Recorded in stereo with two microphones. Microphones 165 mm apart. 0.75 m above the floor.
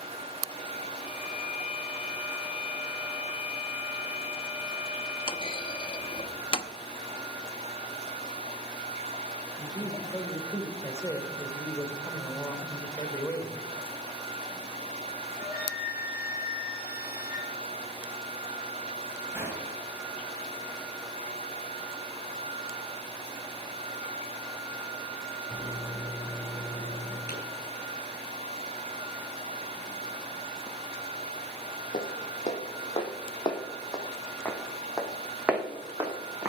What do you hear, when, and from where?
1.0 s a violin: 10° right (ahead or behind), 1.4 m
5.3 s a clunk: 30° left (ahead or behind), 0.8 m
9.6 s a man speaking: 20° left (ahead or behind), 2 m
15.4 s a flute: 60° left (ahead or behind), 4.5 m
19.3 s a gunshot: 15° right (ahead or behind), 4 m
25.5 s a microwave: 20° left (ahead or behind), 3.5 m
27.3 s a clap: 80° left, 5.5 m
31.9 s footsteps: 55° left (ahead or behind), 2.5 m; by 36.5 s 15° right (ahead or behind), 3 m